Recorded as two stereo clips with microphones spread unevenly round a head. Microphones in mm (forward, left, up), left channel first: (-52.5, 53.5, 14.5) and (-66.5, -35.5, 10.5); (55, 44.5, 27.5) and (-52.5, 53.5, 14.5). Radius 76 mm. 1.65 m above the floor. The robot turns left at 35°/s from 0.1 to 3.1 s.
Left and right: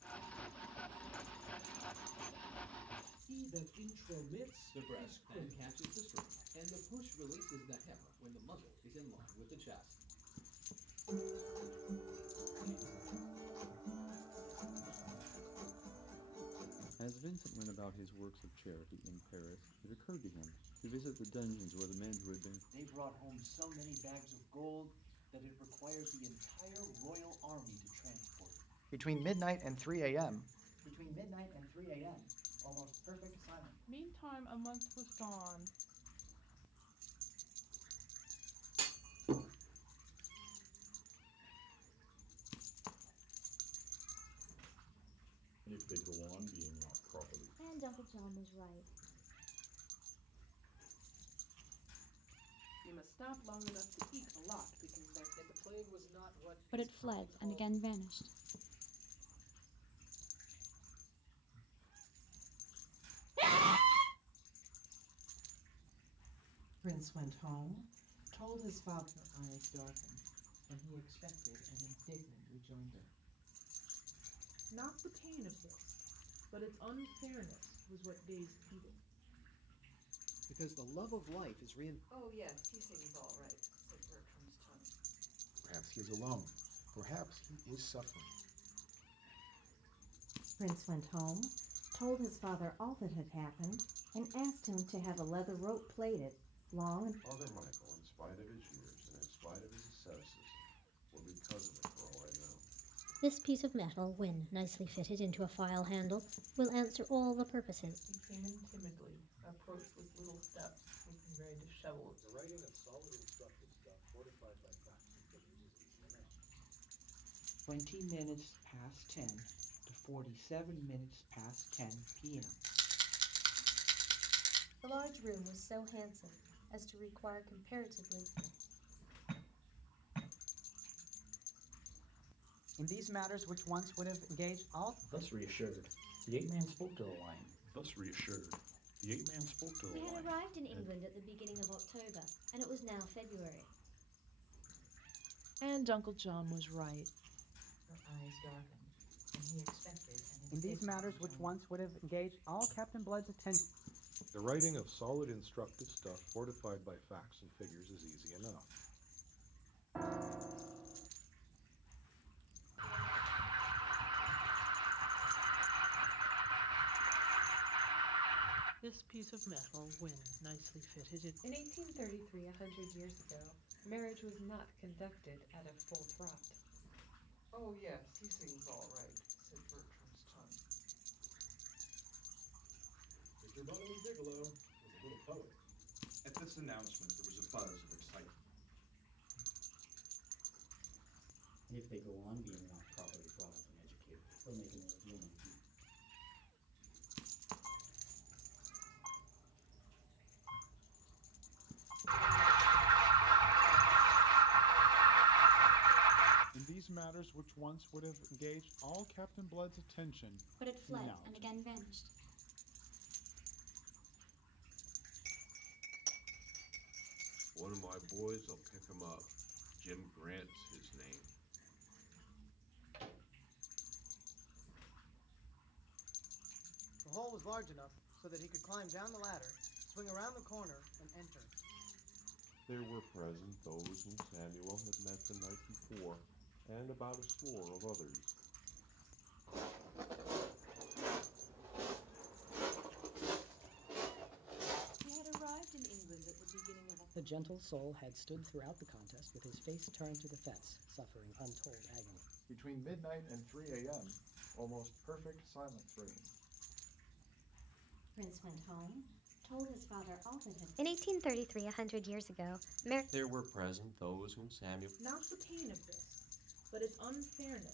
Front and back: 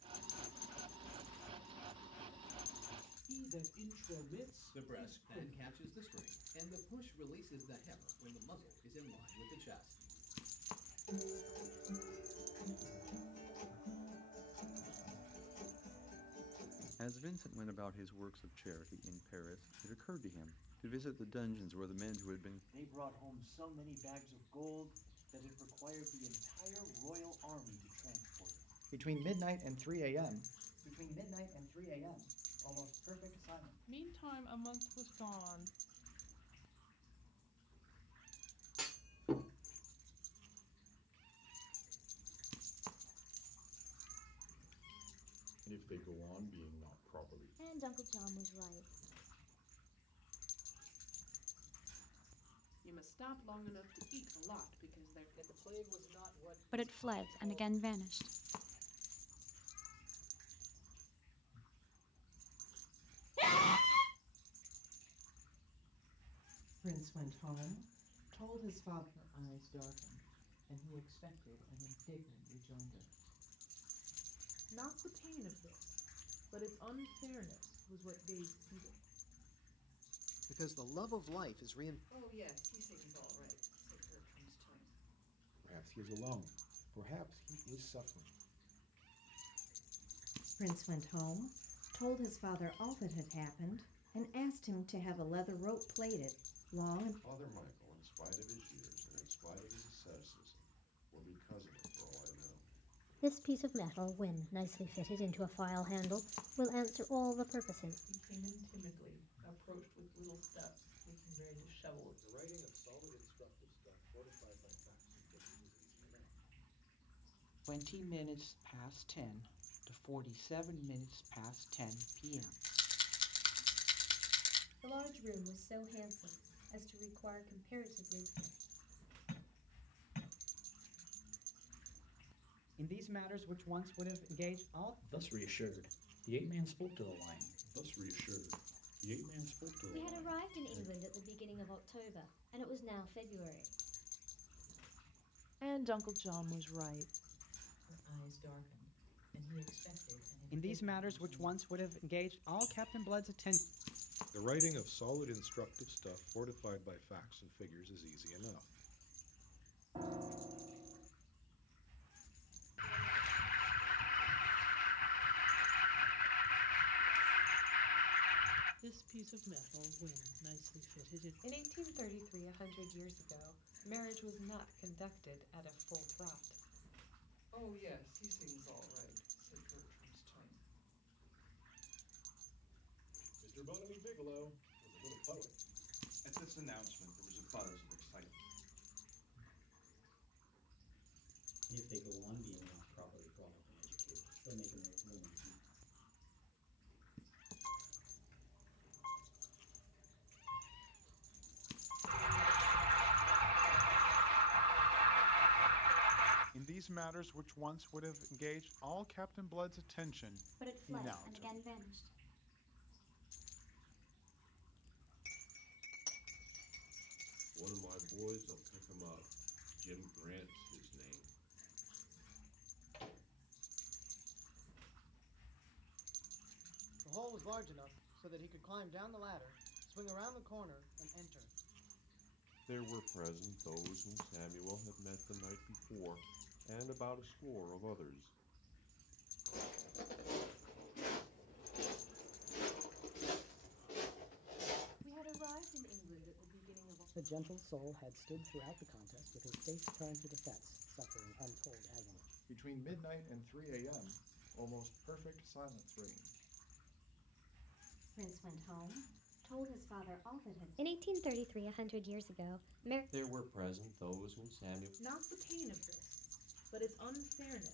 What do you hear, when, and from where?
3.3 s a man speaking: 50° right, 4.5 m
4.7 s a man speaking: 45° right, 2 m
11.1 s a guitar: 25° right, 9.5 m
17.0 s a man speaking: 75° left, 0.7 m
22.7 s a man speaking: 100° right, 5 m
28.9 s a man speaking: 165° left, 0.9 m
30.9 s a man speaking: 50° right, 3.5 m
33.9 s a woman speaking: 5° left, 0.9 m
38.8 s a clunk: 95° right, 2 m
45.7 s a man speaking: 20° left, 2 m
47.6 s a woman speaking: 30° left, 1.0 m
52.8 s a woman speaking: straight ahead, 2.5 m
55.4 s a man speaking: 70° right, 5 m
56.7 s a woman speaking: 75° left, 0.5 m
63.4 s a scream: 50° right, 1.1 m
66.8 s a woman speaking: 100° right, 2.5 m
69.2 s a woman speaking: 70° right, 1.9 m
74.7 s a woman speaking: 90° right, 1.3 m
80.5 s a man speaking: 45° left, 0.7 m
82.1 s a woman speaking: 20° right, 6 m
85.6 s a man speaking: 130° right, 1.6 m
90.6 s a woman speaking: 30° right, 0.8 m
97.2 s a man speaking: 5° right, 3 m
103.2 s a woman speaking: 75° right, 0.6 m
108.1 s a woman speaking: 15° right, 6 m
112.2 s a man speaking: 35° right, 8 m
117.7 s a woman speaking: 35° left, 1.2 m
122.6 s a rattle: 50° right, 0.5 m
124.8 s a woman speaking: 145° right, 2.5 m
128.4 s hammering: straight ahead, 9.5 m
132.8 s a man speaking: 150° right, 1.2 m
135.0 s a man speaking: 25° right, 1.9 m
137.6 s a man speaking: 175° right, 1.8 m
139.9 s a woman speaking: 60° right, 1.5 m
145.6 s a woman speaking: 95° right, 0.5 m
147.9 s a woman speaking: 10° right, 6 m
150.5 s a man speaking: 5° left, 0.5 m
152.6 s hammering: straight ahead, 8.5 m
154.3 s a man speaking: 15° right, 0.8 m
159.9 s a piano: 170° right, 0.7 m
162.8 s an alarm: 35° right, 0.6 m
168.8 s a woman speaking: 170° right, 1.0 m
171.4 s a woman speaking: 25° left, 1.9 m
177.5 s a woman speaking: straight ahead, 5.5 m
183.4 s a man speaking: 60° right, 5.5 m
186.2 s a man speaking: 60° right, 4.5 m
191.7 s a man speaking: 5° left, 7.5 m
197.6 s a camera shutter: 40° right, 5 m
202.1 s an alarm: 135° right, 2.5 m
206.5 s a man speaking: 85° left, 0.6 m
210.6 s a woman speaking: 105° right, 3 m
215.2 s cutlery clinking: 65° right, 3 m
217.6 s a man speaking: 175° left, 1.7 m
222.9 s a microwave: 60° right, 2 m
227.1 s a man speaking: 130° left, 1.2 m
232.7 s a man speaking: 20° left, 0.8 m
239.5 s footsteps: 30° right, 7.5 m; by 244.9 s 10° right, 9 m
245.0 s a woman speaking: 115° right, 3 m
247.2 s a man speaking: 110° right, 0.7 m
252.5 s a man speaking: 10° right, 1.7 m
258.2 s a woman speaking: 95° right, 3 m
260.8 s a woman speaking: 165° left, 0.6 m
263.1 s a man speaking: 130° right, 1.4 m
265.0 s a woman speaking: 50° right, 2.5 m